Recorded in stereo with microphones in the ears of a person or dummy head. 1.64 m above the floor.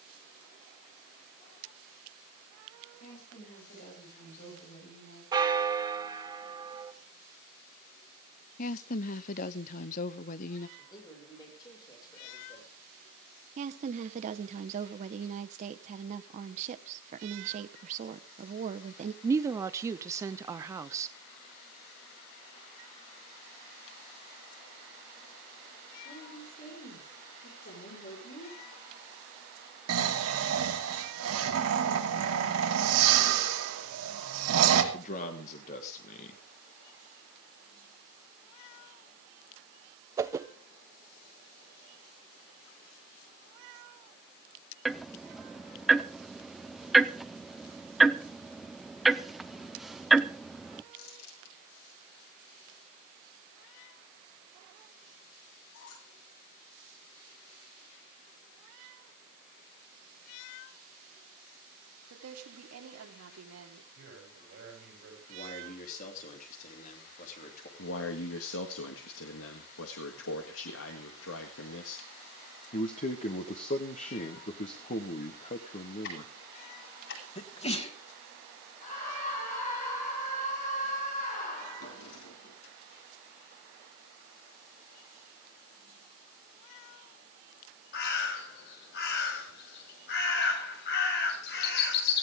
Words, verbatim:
Ask them half a dozen times over whether you know. Ask them half a dozen times over whether the United States had enough armed ships for any shape or sort of war with any. Neither ought you to send to our house. The dramas of destiny. There should be any unhappy men. Why are you yourself so interested in them? What's her retort? Why are you yourself so interested in them? What's her retort if she eyed you with dry grimness? He was taken with a sudden shame of his homely, petulant murmur.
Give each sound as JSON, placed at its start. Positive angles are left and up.
{"t": 3.0, "sound": "a woman speaking", "side_deg": 40, "distance_m": 10.0}
{"t": 5.3, "sound": "a bell", "side_deg": -20, "distance_m": 1.8}
{"t": 8.6, "sound": "a woman speaking", "side_deg": 45, "distance_m": 0.7}
{"t": 10.8, "sound": "a man speaking", "side_deg": 25, "distance_m": 6.5}
{"t": 13.6, "sound": "a woman speaking", "side_deg": -45, "distance_m": 1.2}
{"t": 19.2, "sound": "a woman speaking", "side_deg": -20, "distance_m": 0.8}
{"t": 26.1, "sound": "a woman speaking", "side_deg": 55, "distance_m": 5.0}
{"t": 29.9, "sound": "snoring", "side_deg": -80, "distance_m": 3.0}
{"t": 34.9, "sound": "a man speaking", "side_deg": 45, "distance_m": 1.6}
{"t": 40.2, "sound": "a whoosh", "side_deg": -20, "distance_m": 0.7}
{"t": 44.9, "sound": "ticking", "side_deg": 0, "distance_m": 0.7}
{"t": 50.9, "sound": "crumpling", "side_deg": 85, "distance_m": 9.5}
{"t": 55.7, "sound": "a squeak", "side_deg": 75, "distance_m": 3.5}
{"t": 62.1, "sound": "a woman speaking", "side_deg": -80, "distance_m": 3.5}
{"t": 64.0, "sound": "a man speaking", "side_deg": -70, "distance_m": 8.0}
{"t": 65.3, "sound": "a man speaking", "side_deg": 45, "distance_m": 3.0}
{"t": 67.8, "sound": "a man speaking", "side_deg": 75, "distance_m": 1.7}
{"t": 72.7, "sound": "a man speaking", "side_deg": 40, "distance_m": 1.2}
{"t": 76.0, "sound": "ticking", "side_deg": 70, "distance_m": 9.5}
{"t": 77.3, "sound": "a sneeze", "side_deg": 35, "distance_m": 2.0}
{"t": 78.8, "sound": "a scream", "side_deg": 45, "distance_m": 9.5}
{"t": 81.8, "sound": "a drawer", "side_deg": 75, "distance_m": 4.5}
{"t": 87.9, "sound": "a bird", "side_deg": 60, "distance_m": 3.5}